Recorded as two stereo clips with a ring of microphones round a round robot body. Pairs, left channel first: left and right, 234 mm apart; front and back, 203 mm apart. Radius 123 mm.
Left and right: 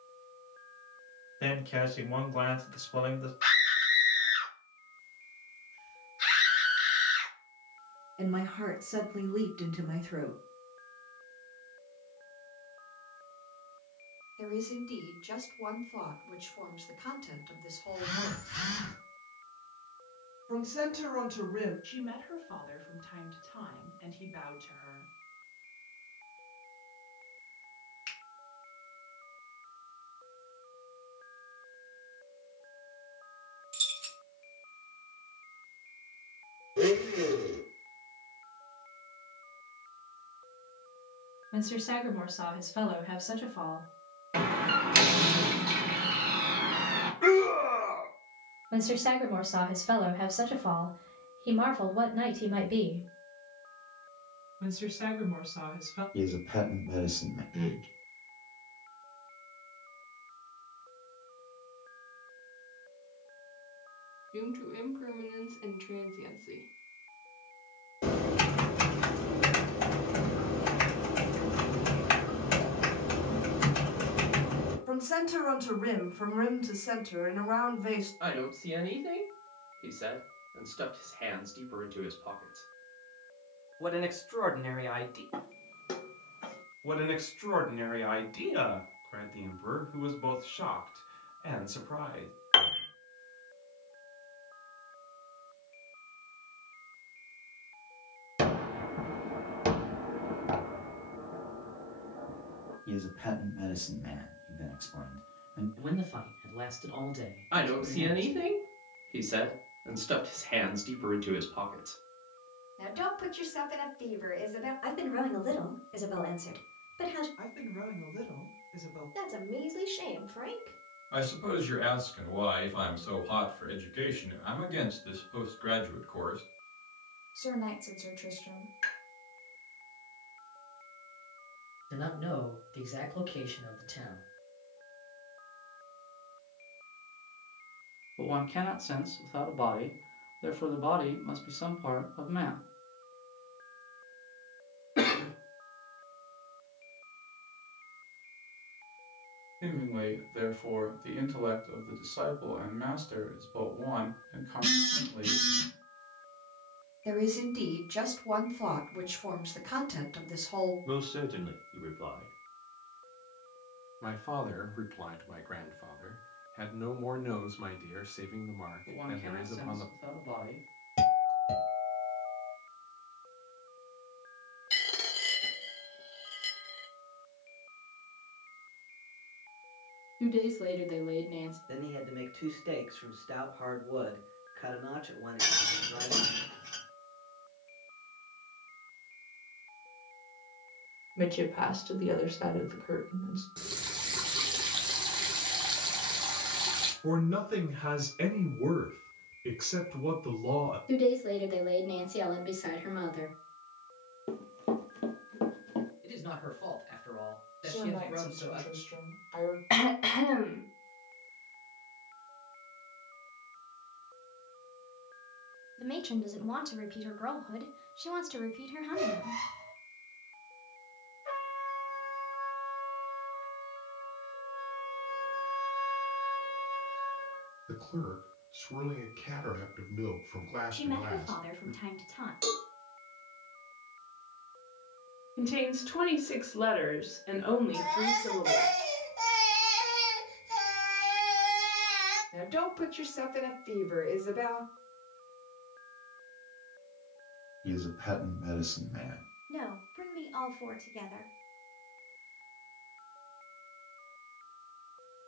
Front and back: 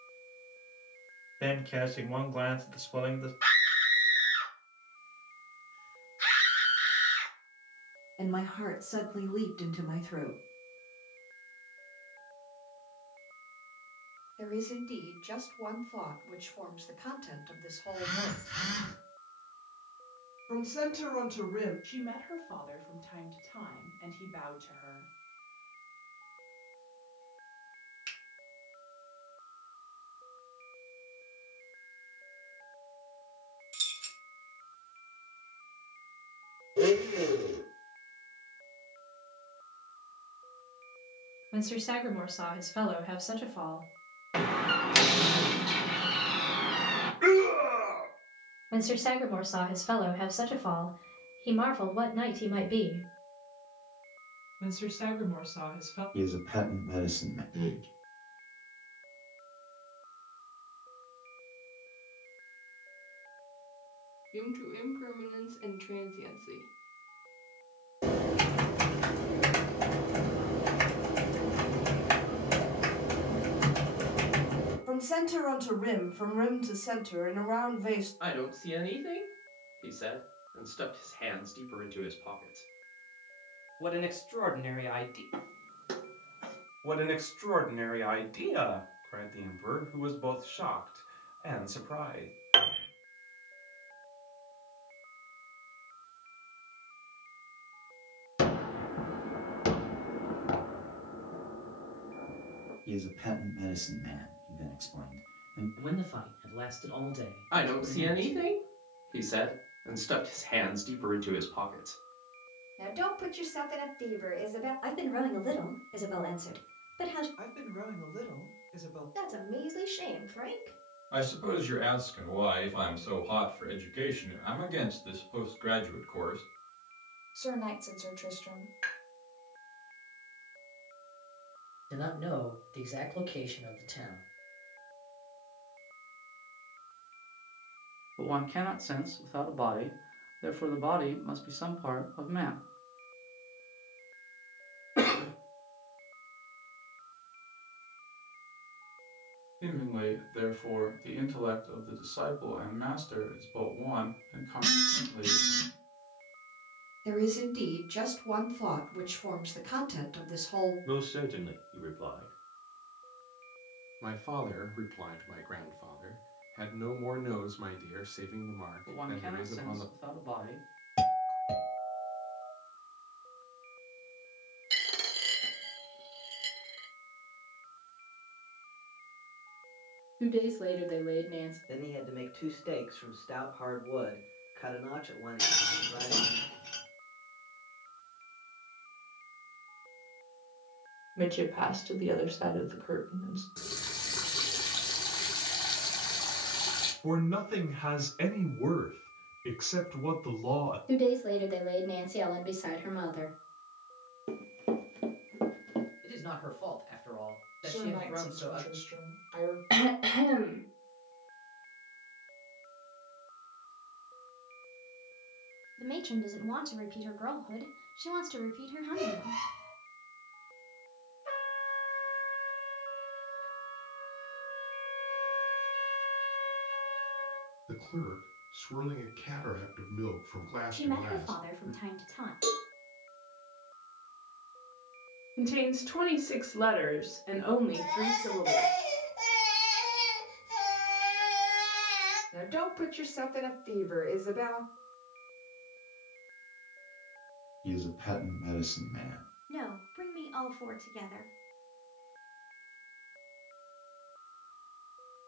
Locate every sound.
1.4 s a man speaking: 100° left, 1.5 m
3.4 s a scream: 75° left, 1.9 m
8.2 s a woman speaking: 65° right, 1.0 m
14.4 s a woman speaking: 80° left, 2.5 m
17.9 s a phone buzzing: 85° left, 1.4 m
20.5 s a woman speaking: 55° right, 1.5 m
21.8 s a woman speaking: 75° left, 2.5 m
28.1 s a finger snap: 120° left, 1.9 m
33.7 s keys jangling: 155° right, 1.0 m
36.8 s a blender: 115° right, 1.3 m
41.5 s a woman speaking: 90° left, 1.0 m
44.3 s a door slam: 90° right, 0.9 m
47.2 s a scream: 130° left, 1.5 m
48.7 s a woman speaking: 80° right, 1.3 m
54.6 s a woman speaking: 55° right, 1.5 m
56.1 s a man speaking: 120° left, 1.4 m
57.5 s a man speaking: 175° right, 0.7 m
64.3 s a woman speaking: 45° left, 1.2 m
68.0 s typing on a keyboard: 105° left, 1.9 m
74.9 s a woman speaking: 85° left, 2.5 m
78.2 s a woman speaking: 80° right, 1.2 m
83.8 s a man speaking: 20° left, 0.9 m
85.3 s footsteps: 155° right, 0.5 m; by 86.6 s 130° left, 1.5 m
86.8 s a man speaking: 105° left, 1.8 m
92.5 s a piano: 125° left, 0.8 m
98.4 s a gunshot: 35° right, 0.7 m
102.9 s a man speaking: 165° left, 1.4 m
105.8 s a man speaking: 125° right, 1.5 m
107.5 s a woman speaking: 120° right, 1.1 m
112.8 s a woman speaking: 110° left, 2.5 m
114.8 s a woman speaking: 60° left, 1.2 m
117.4 s a woman speaking: 85° left, 2 m
119.2 s a woman speaking: 145° right, 1.2 m
121.1 s a man speaking: 110° left, 2 m
127.3 s a woman speaking: 90° left, 1.9 m
128.8 s tapping: 100° left, 2.5 m
131.9 s a man speaking: 100° left, 2 m
138.2 s a man speaking: 110° left, 0.8 m
145.0 s a cough: 75° left, 0.9 m
149.6 s a man speaking: 130° right, 1.4 m
154.6 s a phone buzzing: 160° right, 0.7 m
157.1 s a woman speaking: 160° right, 1.2 m
160.8 s a man speaking: 140° right, 0.9 m
164.0 s a man speaking: 150° left, 0.7 m
168.9 s a man speaking: 95° left, 1.4 m
171.0 s a doorbell: 80° left, 1.8 m
174.7 s a dropped coin: 150° left, 0.8 m
180.2 s a woman speaking: 110° left, 1.2 m
181.7 s a man speaking: 80° right, 1.1 m
185.4 s a rattle: 35° right, 1.3 m
191.2 s a woman speaking: 130° left, 1.3 m
193.6 s a running tap: 40° right, 0.5 m
197.0 s a man speaking: 105° right, 1.7 m
200.9 s a woman speaking: 75° left, 1.7 m
204.3 s running footsteps: 155° left, 0.7 m; by 205.9 s 85° left, 1.1 m
206.0 s a man speaking: 75° left, 2 m
207.6 s a woman speaking: 130° left, 1.3 m
209.7 s throat clearing: 115° left, 1.3 m
215.8 s a woman speaking: 175° right, 0.8 m
218.9 s a squeak: 130° right, 1.4 m
221.2 s a trumpet: 50° left, 1.1 m
227.7 s a man speaking: 120° right, 1.7 m
230.7 s a woman speaking: 105° left, 1.5 m
232.4 s a cowbell: 115° right, 0.8 m
235.4 s a woman speaking: 65° left, 1.0 m
237.7 s a baby crying: 65° right, 0.7 m
242.3 s a woman speaking: 80° left, 1.9 m
247.6 s a man speaking: 25° left, 1.3 m
249.5 s a woman speaking: 80° left, 1.1 m